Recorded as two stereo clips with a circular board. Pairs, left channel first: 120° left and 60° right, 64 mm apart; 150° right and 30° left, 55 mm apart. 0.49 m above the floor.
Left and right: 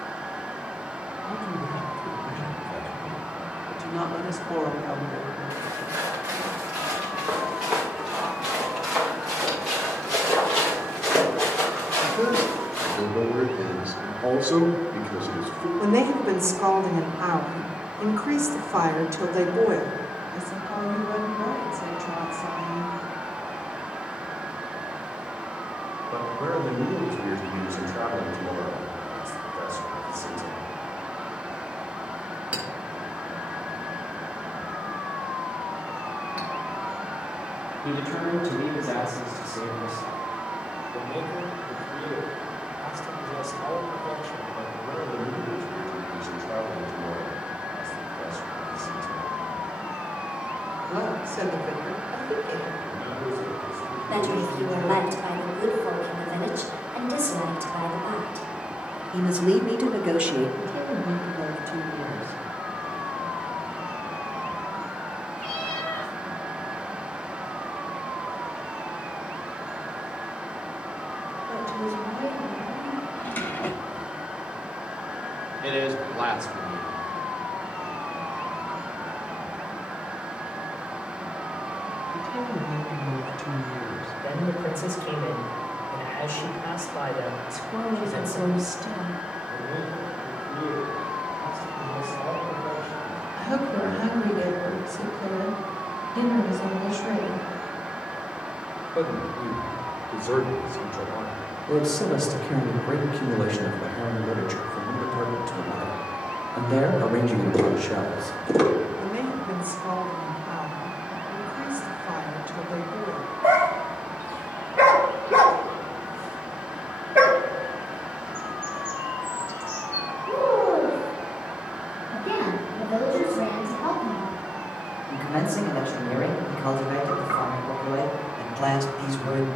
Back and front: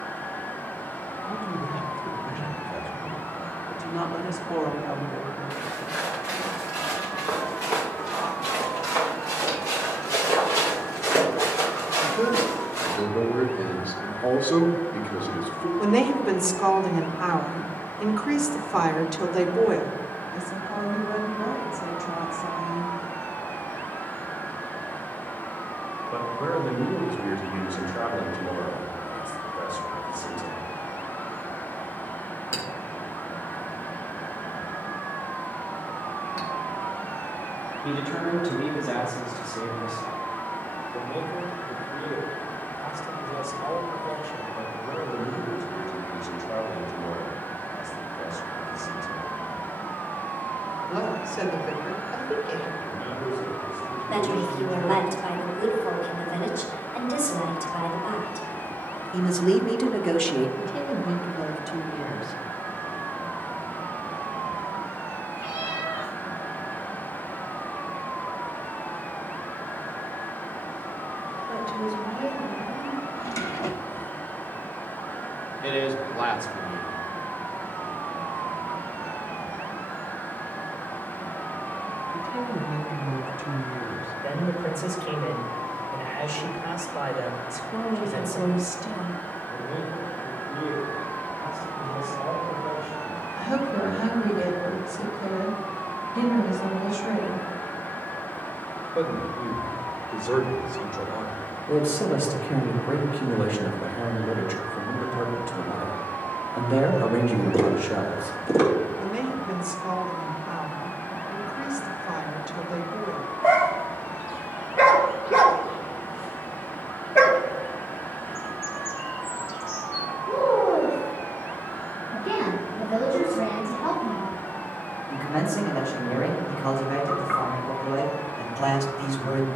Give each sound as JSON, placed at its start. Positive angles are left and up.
{"t": 1.2, "sound": "a man speaking", "azimuth_deg": 155, "distance_m": 2.0}
{"t": 3.7, "sound": "a woman speaking", "azimuth_deg": -145, "distance_m": 2.0}
{"t": 5.5, "sound": "footsteps", "azimuth_deg": -110, "distance_m": 3.5}
{"t": 12.0, "sound": "a man speaking", "azimuth_deg": -110, "distance_m": 1.1}
{"t": 15.8, "sound": "a woman speaking", "azimuth_deg": -75, "distance_m": 1.0}
{"t": 20.3, "sound": "a woman speaking", "azimuth_deg": -155, "distance_m": 2.0}
{"t": 26.1, "sound": "a man speaking", "azimuth_deg": -100, "distance_m": 1.7}
{"t": 32.5, "sound": "a clink", "azimuth_deg": -125, "distance_m": 1.7}
{"t": 37.8, "sound": "a man speaking", "azimuth_deg": 155, "distance_m": 1.7}
{"t": 40.9, "sound": "a man speaking", "azimuth_deg": -150, "distance_m": 1.6}
{"t": 44.5, "sound": "a man speaking", "azimuth_deg": -165, "distance_m": 2.0}
{"t": 50.9, "sound": "a woman speaking", "azimuth_deg": -90, "distance_m": 1.5}
{"t": 52.8, "sound": "a man speaking", "azimuth_deg": -100, "distance_m": 2.0}
{"t": 54.1, "sound": "a woman speaking", "azimuth_deg": -110, "distance_m": 2.0}
{"t": 59.1, "sound": "a woman speaking", "azimuth_deg": -95, "distance_m": 0.8}
{"t": 60.6, "sound": "a woman speaking", "azimuth_deg": -65, "distance_m": 1.3}
{"t": 65.4, "sound": "a cat meowing", "azimuth_deg": -165, "distance_m": 2.5}
{"t": 71.5, "sound": "a woman speaking", "azimuth_deg": -100, "distance_m": 2.0}
{"t": 73.2, "sound": "a drawer", "azimuth_deg": 180, "distance_m": 0.7}
{"t": 75.6, "sound": "a man speaking", "azimuth_deg": -115, "distance_m": 0.9}
{"t": 82.1, "sound": "a woman speaking", "azimuth_deg": 45, "distance_m": 1.3}
{"t": 84.2, "sound": "a man speaking", "azimuth_deg": 175, "distance_m": 1.9}
{"t": 87.5, "sound": "a woman speaking", "azimuth_deg": -140, "distance_m": 1.8}
{"t": 89.5, "sound": "a man speaking", "azimuth_deg": 180, "distance_m": 1.7}
{"t": 93.4, "sound": "a woman speaking", "azimuth_deg": -155, "distance_m": 3.5}
{"t": 99.0, "sound": "a man speaking", "azimuth_deg": 160, "distance_m": 1.5}
{"t": 101.7, "sound": "a man speaking", "azimuth_deg": -160, "distance_m": 1.1}
{"t": 107.5, "sound": "tapping", "azimuth_deg": -150, "distance_m": 2.0}
{"t": 109.0, "sound": "a woman speaking", "azimuth_deg": -25, "distance_m": 0.9}
{"t": 113.4, "sound": "a dog barking", "azimuth_deg": -115, "distance_m": 2.0}
{"t": 120.3, "sound": "a woman speaking", "azimuth_deg": 170, "distance_m": 3.0}
{"t": 125.1, "sound": "a man speaking", "azimuth_deg": 180, "distance_m": 1.7}
{"t": 127.1, "sound": "knocking", "azimuth_deg": -85, "distance_m": 3.5}
{"t": 128.4, "sound": "a man speaking", "azimuth_deg": -165, "distance_m": 3.0}